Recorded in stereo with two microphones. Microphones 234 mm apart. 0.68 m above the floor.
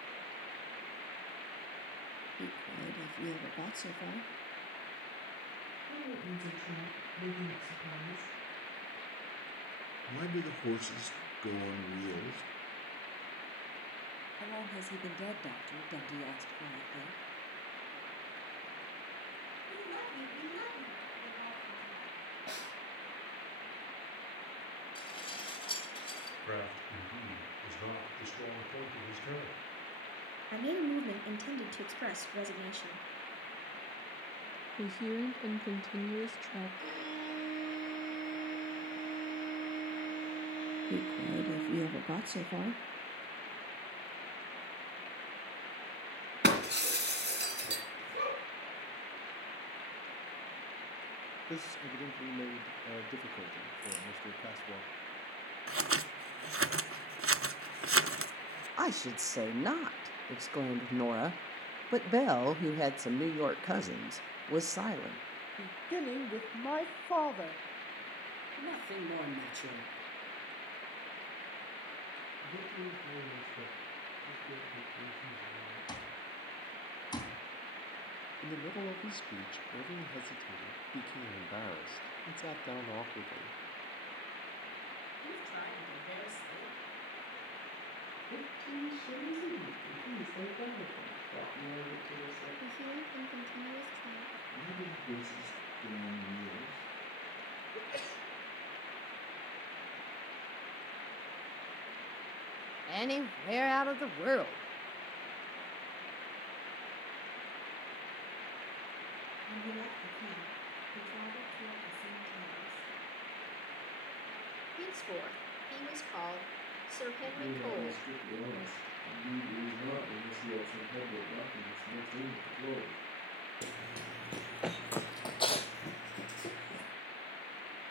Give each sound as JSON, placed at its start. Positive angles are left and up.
{"t": 2.4, "sound": "a woman speaking", "side_deg": 35, "distance_m": 1.2}
{"t": 5.9, "sound": "a woman speaking", "side_deg": -70, "distance_m": 3.0}
{"t": 10.1, "sound": "a man speaking", "side_deg": 65, "distance_m": 1.4}
{"t": 14.4, "sound": "a woman speaking", "side_deg": 25, "distance_m": 1.1}
{"t": 19.7, "sound": "a woman speaking", "side_deg": -40, "distance_m": 8.5}
{"t": 22.5, "sound": "a snare drum", "side_deg": -50, "distance_m": 2.0}
{"t": 24.9, "sound": "dishes clattering", "side_deg": 20, "distance_m": 3.0}
{"t": 26.4, "sound": "a man speaking", "side_deg": 65, "distance_m": 3.5}
{"t": 30.5, "sound": "a woman speaking", "side_deg": -55, "distance_m": 1.3}
{"t": 34.8, "sound": "a woman speaking", "side_deg": 0, "distance_m": 0.6}
{"t": 36.8, "sound": "a violin", "side_deg": -35, "distance_m": 7.0}
{"t": 40.9, "sound": "a woman speaking", "side_deg": -25, "distance_m": 0.7}
{"t": 46.4, "sound": "breaking glass", "side_deg": -45, "distance_m": 2.0}
{"t": 51.5, "sound": "a man speaking", "side_deg": 15, "distance_m": 1.0}
{"t": 53.8, "sound": "a crack", "side_deg": 35, "distance_m": 1.2}
{"t": 55.7, "sound": "scissors", "side_deg": -65, "distance_m": 0.6}
{"t": 58.8, "sound": "a woman speaking", "side_deg": -15, "distance_m": 0.6}
{"t": 65.6, "sound": "a woman speaking", "side_deg": 10, "distance_m": 1.1}
{"t": 68.6, "sound": "a man speaking", "side_deg": -50, "distance_m": 1.8}
{"t": 72.4, "sound": "a man speaking", "side_deg": -80, "distance_m": 8.5}
{"t": 75.9, "sound": "an alarm clock", "side_deg": 20, "distance_m": 3.5}
{"t": 78.4, "sound": "a man speaking", "side_deg": 20, "distance_m": 0.9}
{"t": 85.2, "sound": "a woman speaking", "side_deg": 60, "distance_m": 4.0}
{"t": 88.3, "sound": "a woman speaking", "side_deg": 40, "distance_m": 5.0}
{"t": 92.6, "sound": "a woman speaking", "side_deg": -50, "distance_m": 1.6}
{"t": 94.5, "sound": "a man speaking", "side_deg": 15, "distance_m": 8.0}
{"t": 97.7, "sound": "a sneeze", "side_deg": 40, "distance_m": 2.5}
{"t": 102.9, "sound": "a woman speaking", "side_deg": 0, "distance_m": 0.6}
{"t": 109.5, "sound": "a woman speaking", "side_deg": -25, "distance_m": 6.5}
{"t": 114.8, "sound": "a woman speaking", "side_deg": 5, "distance_m": 2.0}
{"t": 117.2, "sound": "a man speaking", "side_deg": -40, "distance_m": 6.0}
{"t": 123.6, "sound": "running footsteps", "side_deg": -55, "distance_m": 1.1}